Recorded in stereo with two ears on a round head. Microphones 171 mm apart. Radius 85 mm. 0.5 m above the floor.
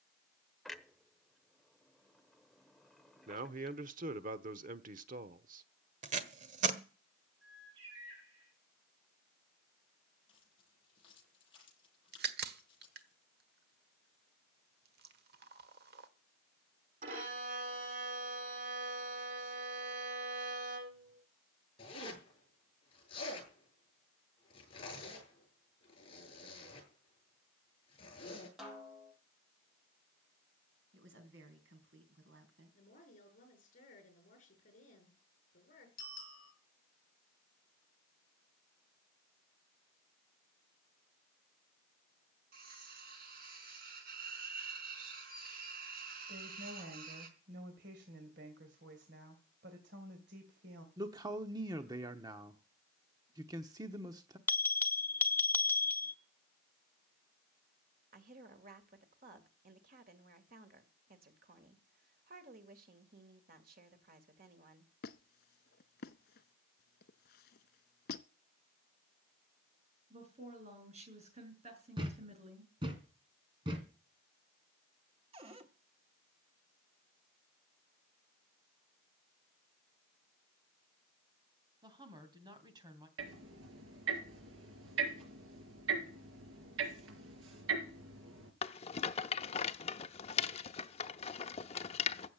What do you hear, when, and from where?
0.7 s a clunk: centre (ahead or behind), 1.0 m
3.3 s a man speaking: 45° right (ahead or behind), 1.0 m
6.0 s tape being pulled: 40° right (ahead or behind), 1.5 m
7.4 s a bird: 65° right (ahead or behind), 5.5 m
10.3 s keys jangling: 30° left (ahead or behind), 8.5 m
12.1 s a crack: 60° right (ahead or behind), 1.4 m
17.0 s a violin: 50° right (ahead or behind), 6 m
21.8 s a zipper: 30° left (ahead or behind), 9 m
28.6 s a snare drum: centre (ahead or behind), 4.5 m
30.9 s a woman speaking: 75° right (ahead or behind), 3.5 m
32.7 s a woman speaking: 45° left (ahead or behind), 6 m
36.0 s a bicycle bell: 55° left (ahead or behind), 6 m
42.5 s cutlery clinking: 55° right (ahead or behind), 4 m
46.3 s a woman speaking: 65° right (ahead or behind), 2.5 m
51.0 s a man speaking: 20° right (ahead or behind), 0.9 m
54.5 s a bell: 10° left (ahead or behind), 0.8 m
58.1 s a woman speaking: 55° right (ahead or behind), 2.5 m
65.0 s a squeak: 55° left (ahead or behind), 0.8 m
70.1 s a woman speaking: 40° right (ahead or behind), 6 m
72.0 s a thud: 30° right (ahead or behind), 2.5 m
75.3 s a cupboard door: 30° right (ahead or behind), 1.5 m
81.8 s a woman speaking: 25° right (ahead or behind), 3 m
83.2 s ticking: 85° right, 4 m
88.6 s a rattle: 35° left (ahead or behind), 0.8 m